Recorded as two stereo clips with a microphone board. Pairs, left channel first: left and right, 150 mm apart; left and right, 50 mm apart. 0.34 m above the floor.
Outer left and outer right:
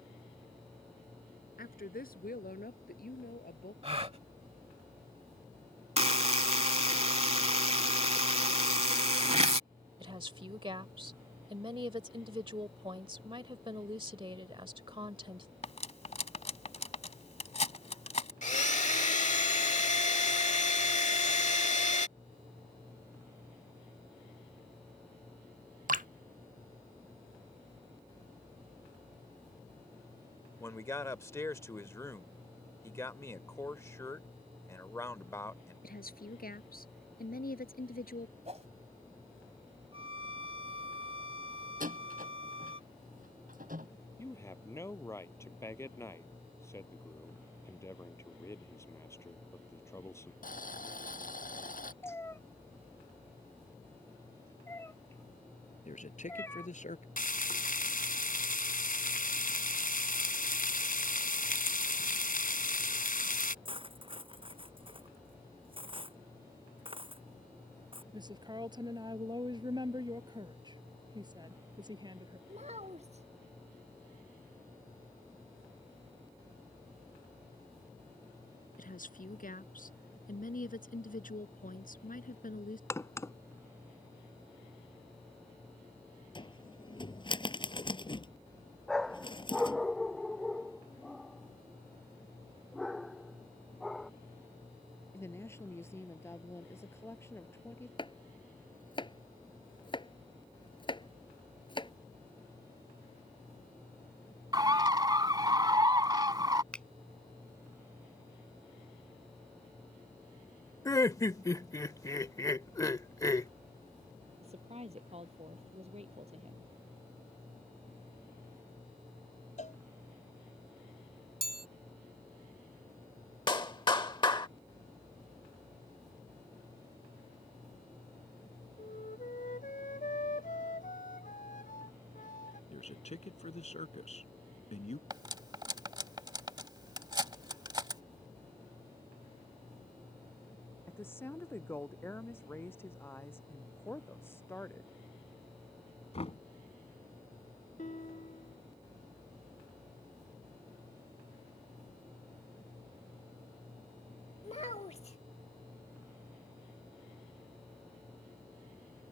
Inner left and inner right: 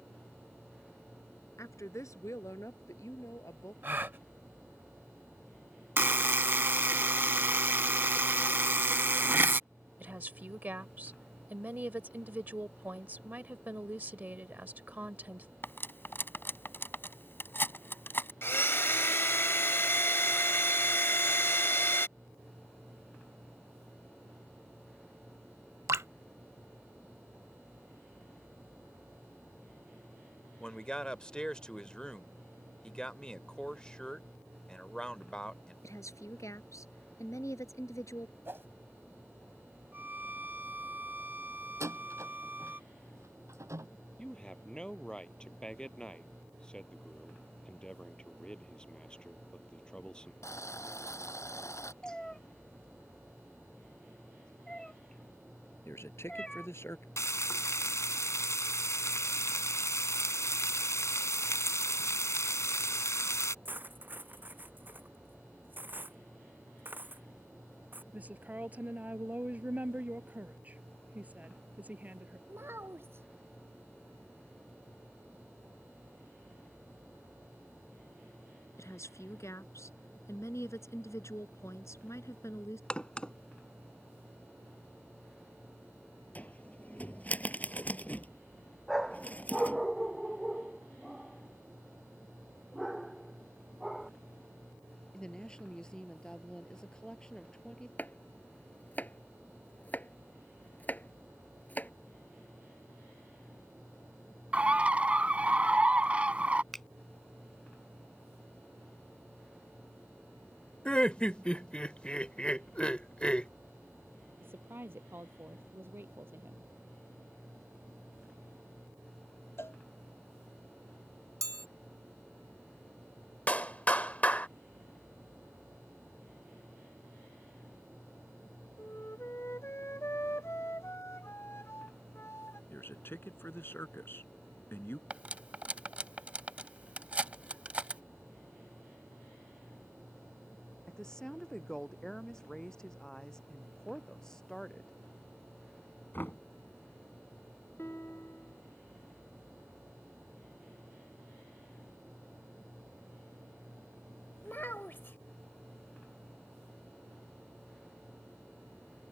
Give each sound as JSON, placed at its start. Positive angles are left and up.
{"t": 1.6, "sound": "a woman speaking", "side_deg": 75}
{"t": 3.8, "sound": "a gasp", "side_deg": -40}
{"t": 6.0, "sound": "a buzzer", "side_deg": -45}
{"t": 10.0, "sound": "a woman speaking", "side_deg": -35}
{"t": 15.6, "sound": "cutlery clinking", "side_deg": 45}
{"t": 18.4, "sound": "a blender", "side_deg": 50}
{"t": 25.9, "sound": "dripping", "side_deg": -60}
{"t": 30.6, "sound": "a man speaking", "side_deg": 20}
{"t": 35.8, "sound": "a woman speaking", "side_deg": 75}
{"t": 38.5, "sound": "a whoosh", "side_deg": -45}
{"t": 39.9, "sound": "a violin", "side_deg": -40}
{"t": 41.8, "sound": "a door slam", "side_deg": -65}
{"t": 44.2, "sound": "a man speaking", "side_deg": 20}
{"t": 50.4, "sound": "boiling", "side_deg": 65}
{"t": 52.0, "sound": "a cat meowing", "side_deg": 15}
{"t": 55.9, "sound": "a man speaking", "side_deg": 55}
{"t": 57.2, "sound": "frying", "side_deg": 65}
{"t": 63.6, "sound": "cutlery clinking", "side_deg": -35}
{"t": 68.1, "sound": "a woman speaking", "side_deg": -30}
{"t": 72.5, "sound": "a child speaking", "side_deg": -45}
{"t": 78.8, "sound": "a woman speaking", "side_deg": 65}
{"t": 82.9, "sound": "a crack", "side_deg": 20}
{"t": 86.3, "sound": "a cupboard door", "side_deg": 30}
{"t": 88.9, "sound": "a dog barking", "side_deg": 0}
{"t": 95.1, "sound": "a woman speaking", "side_deg": 15}
{"t": 98.0, "sound": "chopping", "side_deg": 30}
{"t": 104.5, "sound": "a bird", "side_deg": -25}
{"t": 106.7, "sound": "a finger snap", "side_deg": 5}
{"t": 110.8, "sound": "laughter", "side_deg": 20}
{"t": 114.4, "sound": "a woman speaking", "side_deg": -45}
{"t": 119.6, "sound": "a cowbell", "side_deg": 50}
{"t": 121.4, "sound": "a chime", "side_deg": -75}
{"t": 123.5, "sound": "a clap", "side_deg": 30}
{"t": 128.8, "sound": "a flute", "side_deg": 55}
{"t": 132.7, "sound": "a man speaking", "side_deg": 50}
{"t": 135.1, "sound": "cutlery clinking", "side_deg": -30}
{"t": 140.9, "sound": "a woman speaking", "side_deg": 15}
{"t": 146.1, "sound": "knocking", "side_deg": 45}
{"t": 147.8, "sound": "a guitar", "side_deg": 50}
{"t": 154.4, "sound": "a child speaking", "side_deg": 45}